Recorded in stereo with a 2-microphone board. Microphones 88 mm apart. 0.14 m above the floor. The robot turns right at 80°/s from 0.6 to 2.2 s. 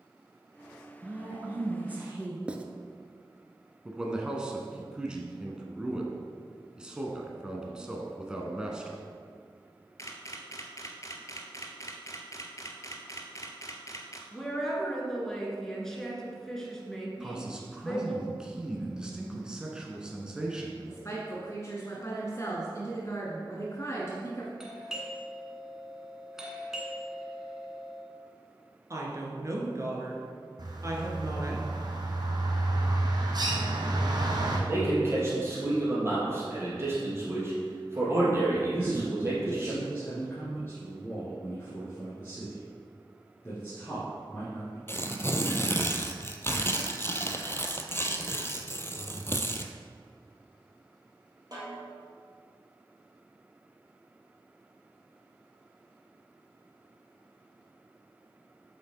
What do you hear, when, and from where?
1.0 s a woman speaking: 15° right (ahead or behind), 1.1 m
2.5 s writing: 15° right (ahead or behind), 0.6 m
3.9 s a man speaking: 10° right (ahead or behind), 1.1 m
10.0 s a camera shutter: 35° left (ahead or behind), 0.9 m
14.3 s a woman speaking: 5° left (ahead or behind), 1.7 m
17.2 s a man speaking: 10° right (ahead or behind), 1.4 m
20.9 s a woman speaking: 35° left (ahead or behind), 1.3 m
24.6 s a doorbell: 5° right (ahead or behind), 1.5 m
28.9 s a woman speaking: 35° right (ahead or behind), 1.6 m
30.6 s a bird: 50° right (ahead or behind), 1.6 m
34.7 s a man speaking: 30° right (ahead or behind), 3 m
38.7 s a man speaking: 25° left (ahead or behind), 2.5 m
44.9 s tearing paper: 30° left (ahead or behind), 0.6 m
51.5 s a snare drum: 45° right (ahead or behind), 3 m